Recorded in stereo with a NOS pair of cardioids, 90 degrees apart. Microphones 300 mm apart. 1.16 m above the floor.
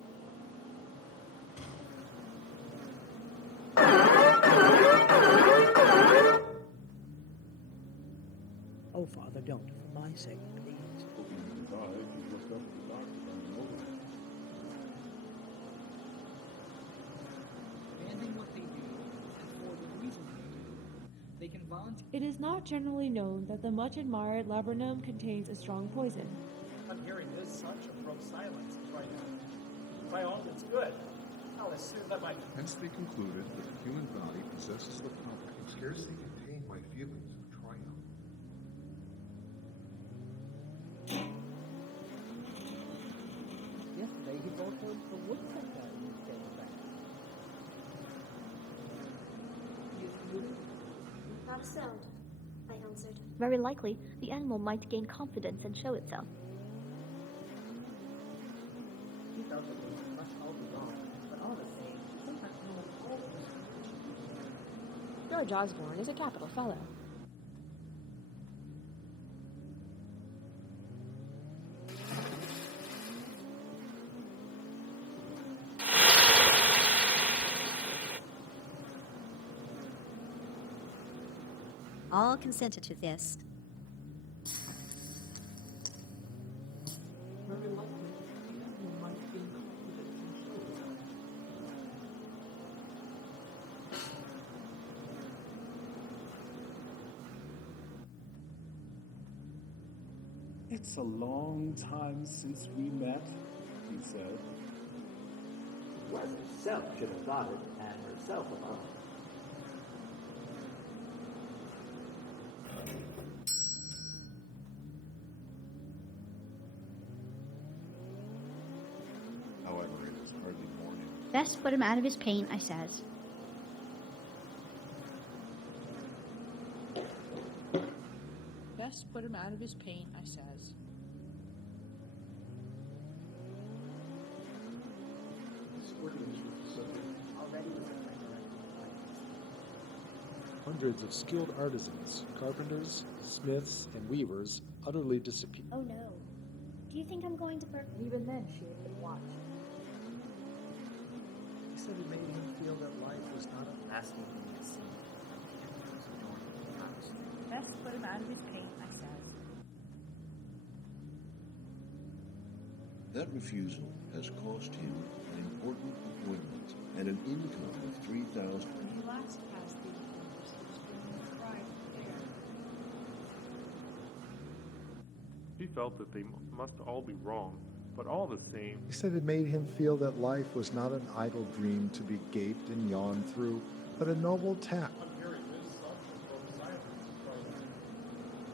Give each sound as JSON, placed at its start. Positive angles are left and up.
{"t": 1.6, "sound": "a gunshot", "azimuth_deg": 25, "distance_m": 3.5}
{"t": 3.8, "sound": "an alarm", "azimuth_deg": 50, "distance_m": 1.6}
{"t": 8.9, "sound": "a man speaking", "azimuth_deg": 30, "distance_m": 0.5}
{"t": 11.2, "sound": "a man speaking", "azimuth_deg": 30, "distance_m": 1.7}
{"t": 17.9, "sound": "a man speaking", "azimuth_deg": 35, "distance_m": 2.0}
{"t": 22.1, "sound": "a woman speaking", "azimuth_deg": -25, "distance_m": 0.5}
{"t": 26.9, "sound": "a man speaking", "azimuth_deg": 50, "distance_m": 5.5}
{"t": 32.5, "sound": "a man speaking", "azimuth_deg": 35, "distance_m": 0.8}
{"t": 35.5, "sound": "a man speaking", "azimuth_deg": 40, "distance_m": 5.0}
{"t": 41.1, "sound": "a rattle", "azimuth_deg": 20, "distance_m": 1.3}
{"t": 44.0, "sound": "a man speaking", "azimuth_deg": -30, "distance_m": 0.5}
{"t": 49.9, "sound": "a woman speaking", "azimuth_deg": 60, "distance_m": 8.0}
{"t": 51.5, "sound": "a woman speaking", "azimuth_deg": 60, "distance_m": 5.5}
{"t": 53.4, "sound": "a woman speaking", "azimuth_deg": -5, "distance_m": 0.5}
{"t": 59.3, "sound": "a man speaking", "azimuth_deg": 40, "distance_m": 2.5}
{"t": 62.6, "sound": "a woman speaking", "azimuth_deg": 40, "distance_m": 7.0}
{"t": 65.3, "sound": "a woman speaking", "azimuth_deg": 15, "distance_m": 0.8}
{"t": 71.9, "sound": "a splash", "azimuth_deg": 65, "distance_m": 3.5}
{"t": 75.8, "sound": "a splash", "azimuth_deg": -5, "distance_m": 1.2}
{"t": 82.1, "sound": "a woman speaking", "azimuth_deg": 50, "distance_m": 0.5}
{"t": 84.5, "sound": "frying", "azimuth_deg": 25, "distance_m": 7.5}
{"t": 87.5, "sound": "a woman speaking", "azimuth_deg": 65, "distance_m": 9.5}
{"t": 93.9, "sound": "a snare drum", "azimuth_deg": 55, "distance_m": 1.8}
{"t": 100.7, "sound": "a man speaking", "azimuth_deg": 25, "distance_m": 1.5}
{"t": 106.1, "sound": "a man speaking", "azimuth_deg": 35, "distance_m": 3.5}
{"t": 112.7, "sound": "a doorbell", "azimuth_deg": 25, "distance_m": 3.0}
{"t": 119.6, "sound": "a man speaking", "azimuth_deg": 25, "distance_m": 1.5}
{"t": 121.3, "sound": "a woman speaking", "azimuth_deg": -5, "distance_m": 0.5}
{"t": 127.0, "sound": "footsteps", "azimuth_deg": 20, "distance_m": 7.0}
{"t": 128.8, "sound": "a woman speaking", "azimuth_deg": 15, "distance_m": 0.8}
{"t": 135.8, "sound": "a man speaking", "azimuth_deg": 50, "distance_m": 4.0}
{"t": 137.3, "sound": "a man speaking", "azimuth_deg": 45, "distance_m": 4.5}
{"t": 140.7, "sound": "a man speaking", "azimuth_deg": 20, "distance_m": 0.6}
{"t": 145.7, "sound": "a woman speaking", "azimuth_deg": 25, "distance_m": 2.0}
{"t": 147.9, "sound": "a woman speaking", "azimuth_deg": -10, "distance_m": 1.2}
{"t": 151.7, "sound": "a man speaking", "azimuth_deg": 55, "distance_m": 1.5}
{"t": 153.9, "sound": "a man speaking", "azimuth_deg": 55, "distance_m": 2.5}
{"t": 157.5, "sound": "a woman speaking", "azimuth_deg": 5, "distance_m": 2.0}
{"t": 163.1, "sound": "a man speaking", "azimuth_deg": 35, "distance_m": 1.5}
{"t": 168.8, "sound": "a woman speaking", "azimuth_deg": 65, "distance_m": 3.0}
{"t": 175.6, "sound": "a man speaking", "azimuth_deg": 5, "distance_m": 1.0}
{"t": 178.9, "sound": "a man speaking", "azimuth_deg": 0, "distance_m": 0.6}
{"t": 185.0, "sound": "a man speaking", "azimuth_deg": 45, "distance_m": 4.0}